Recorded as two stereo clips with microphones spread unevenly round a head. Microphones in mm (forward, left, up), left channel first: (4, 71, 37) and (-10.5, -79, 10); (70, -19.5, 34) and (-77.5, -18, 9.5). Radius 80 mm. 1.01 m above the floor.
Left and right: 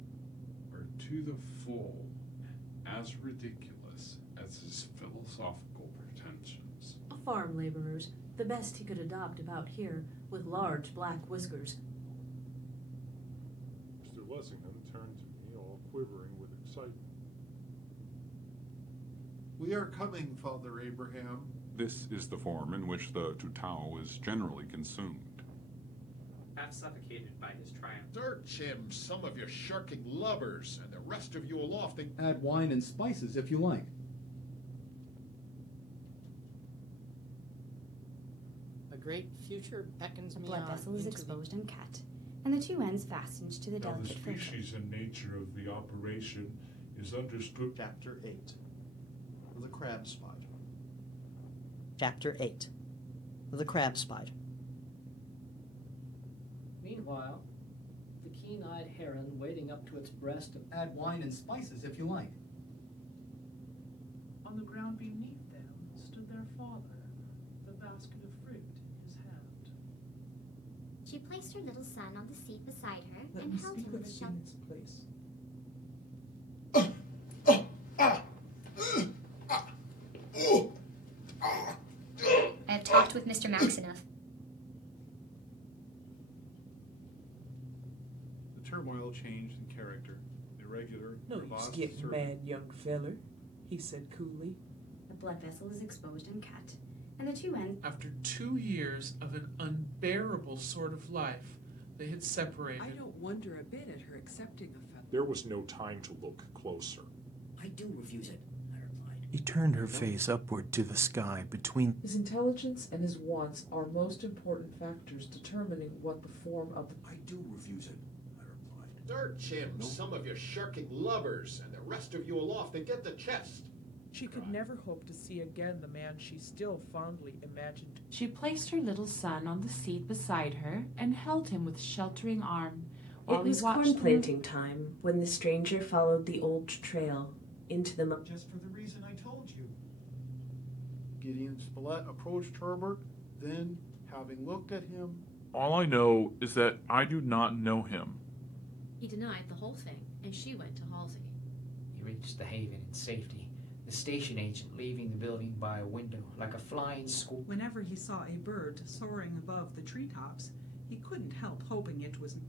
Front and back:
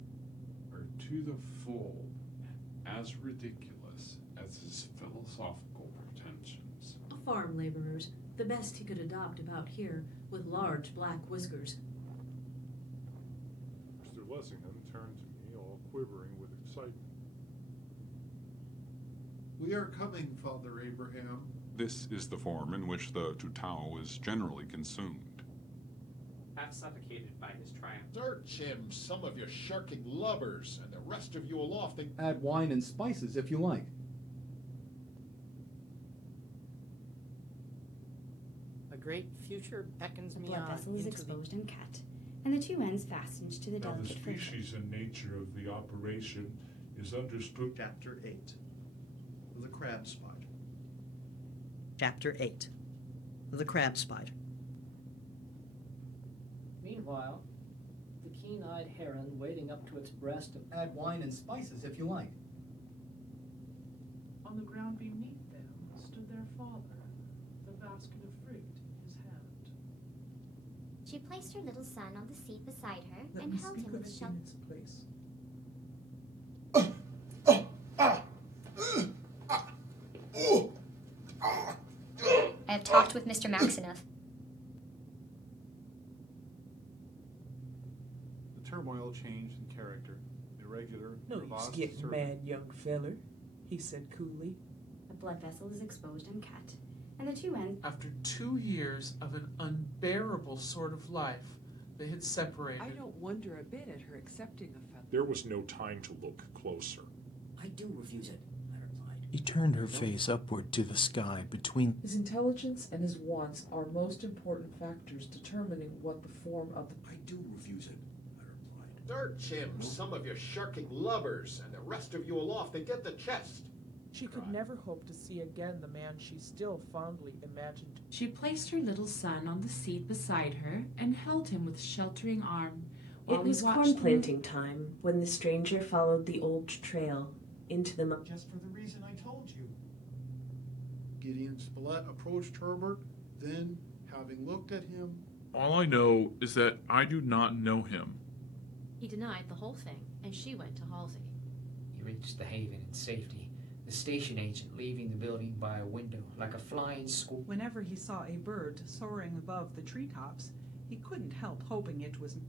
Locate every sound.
0.7 s a man speaking: 100° left, 4 m; by 7.0 s 40° left, 1.9 m
7.1 s a woman speaking: 25° right, 1.7 m
14.0 s a man speaking: 125° right, 1.0 m
19.6 s a man speaking: 10° right, 1.8 m
21.7 s a man speaking: 105° right, 0.6 m
26.6 s a man speaking: 75° left, 2.5 m
28.1 s a man speaking: 60° left, 1.2 m
32.2 s a man speaking: 95° left, 0.7 m
38.9 s a man speaking: 125° right, 1.0 m
40.4 s a woman speaking: 40° right, 1.3 m
43.8 s a man speaking: 95° left, 4 m
47.8 s a man speaking: 20° left, 1.5 m
52.0 s a man speaking: 20° left, 0.5 m
56.8 s a man speaking: 110° left, 2.5 m
60.7 s a man speaking: 105° left, 4 m
64.4 s a woman speaking: 100° left, 3.5 m
71.1 s a woman speaking: 95° left, 1.6 m
73.3 s a woman speaking: 30° left, 1.2 m
76.7 s a shout: 115° left, 1.5 m
82.7 s a woman speaking: 90° right, 1.5 m
88.5 s a man speaking: 120° left, 1.1 m
91.3 s a woman speaking: 140° right, 0.9 m
95.1 s a woman speaking: 100° left, 3.5 m
97.8 s a woman speaking: 70° right, 1.6 m
102.8 s a woman speaking: 85° left, 1.1 m
105.1 s a man speaking: 160° right, 0.7 m
107.6 s a man speaking: 125° left, 1.5 m
109.3 s a man speaking: 50° right, 0.5 m
112.0 s a woman speaking: 50° left, 1.8 m
117.0 s a man speaking: 10° left, 1.8 m
119.1 s a man speaking: 80° right, 1.6 m
124.1 s a woman speaking: 120° left, 0.6 m
128.1 s a woman speaking: straight ahead, 1.4 m
133.3 s a woman speaking: 50° left, 1.7 m
138.2 s a man speaking: 120° left, 4 m
141.2 s a man speaking: 165° left, 1.0 m
145.5 s a man speaking: 5° left, 0.5 m
149.0 s a woman speaking: 100° left, 1.4 m
151.9 s a man speaking: 135° left, 2 m
157.5 s a woman speaking: 95° left, 1.1 m